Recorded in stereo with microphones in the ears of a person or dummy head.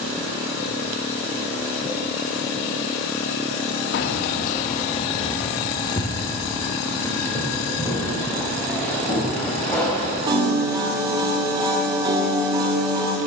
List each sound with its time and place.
3.9 s keys jangling: 60° left (ahead or behind), 0.9 m; by 10.2 s 5° left (ahead or behind), 5 m
10.3 s a piano: 25° right (ahead or behind), 1.4 m